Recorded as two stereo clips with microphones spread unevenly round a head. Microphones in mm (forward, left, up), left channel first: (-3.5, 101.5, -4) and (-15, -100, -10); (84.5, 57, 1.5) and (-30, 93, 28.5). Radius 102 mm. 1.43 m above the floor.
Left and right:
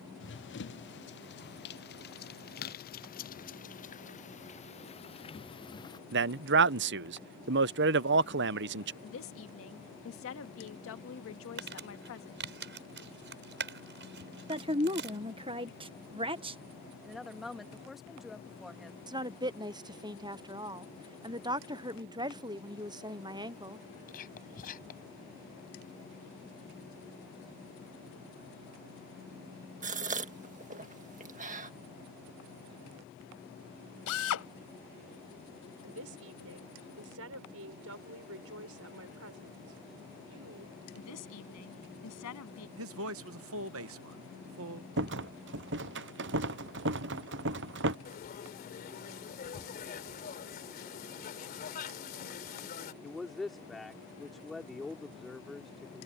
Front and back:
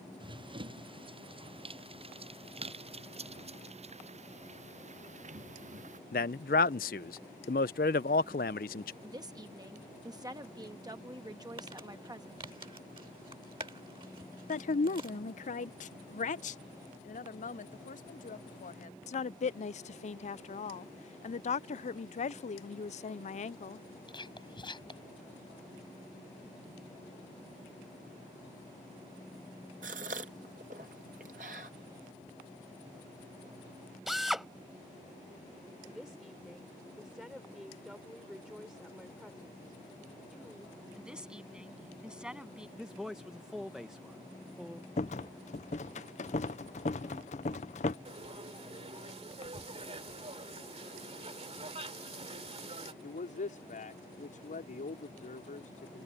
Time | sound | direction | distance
0.2 | running footsteps | 115° left | ?
6.1 | a man speaking | 55° right | ?
9.0 | a woman speaking | 105° left | ?
11.6 | crumpling | 130° right | ?
14.5 | a woman speaking | 30° right | ?
17.0 | a woman speaking | 5° right | ?
19.1 | a woman speaking | 25° right | ?
24.1 | whispering | 35° left | ?
29.8 | a gasp | 150° right | ?
34.1 | a drill | 80° left | ?
35.8 | a woman speaking | 110° right | ?
41.0 | a woman speaking | 80° left | ?
42.8 | a man speaking | 110° right | ?
45.0 | a rattle | 55° right | ?
48.0 | frying | 130° left | ?
53.0 | a man speaking | straight ahead | ?